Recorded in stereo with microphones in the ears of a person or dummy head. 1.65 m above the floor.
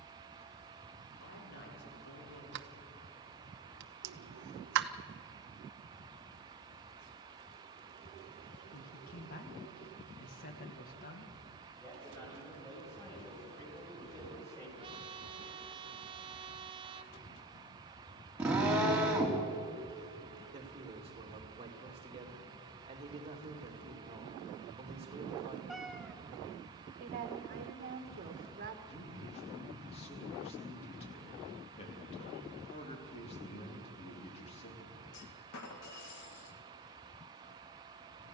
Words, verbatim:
When he came back, they said that it was done. Yet not even noted scientists frequently feel this same relief. Their feelings were like rust together, and they did not hurt their food at all, only swayed their body a little. It had kind enough of rapture to them. So much they needed to know, and in time, Carter pierced the veil to be a richer soul.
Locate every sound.
1.2 s a man speaking: 60° left (ahead or behind), 5.5 m
2.5 s a sliding door: 55° right (ahead or behind), 0.7 m
4.0 s a pop: 55° right (ahead or behind), 0.8 m
8.7 s a man speaking: 45° left (ahead or behind), 2.0 m
11.8 s a man speaking: 15° left (ahead or behind), 8 m
14.8 s a trumpet: 25° right (ahead or behind), 1.2 m
18.4 s a drill: 10° right (ahead or behind), 2.5 m
20.5 s a man speaking: 20° right (ahead or behind), 2.5 m
25.7 s a cat meowing: centre (ahead or behind), 0.9 m
27.0 s a woman speaking: 40° right (ahead or behind), 1.9 m
28.9 s a man speaking: 35° left (ahead or behind), 3.5 m
35.1 s a clunk: 60° left (ahead or behind), 2 m